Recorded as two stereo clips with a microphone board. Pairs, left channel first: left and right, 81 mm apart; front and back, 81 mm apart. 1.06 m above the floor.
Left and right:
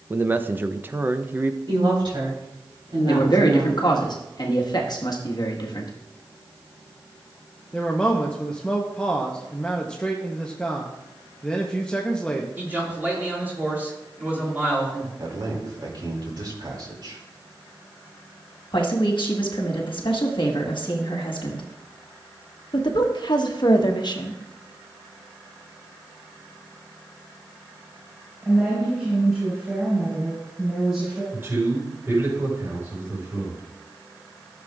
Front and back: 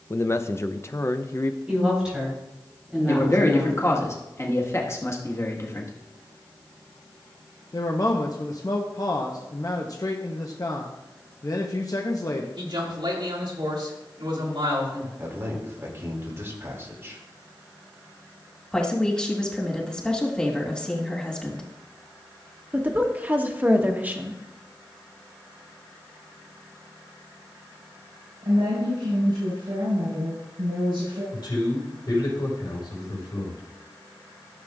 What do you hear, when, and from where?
0.1 s a man speaking: 35° right, 0.5 m
1.7 s a woman speaking: 100° right, 4 m
3.1 s a man speaking: 55° left, 1.5 m
7.7 s a man speaking: 15° left, 0.8 m
12.6 s a man speaking: 160° right, 3 m
15.2 s a man speaking: 120° right, 2.5 m
18.7 s a woman speaking: 80° left, 1.6 m
22.7 s a woman speaking: 110° left, 1.0 m
28.4 s a woman speaking: 170° right, 4.5 m
31.3 s a man speaking: 30° right, 4.5 m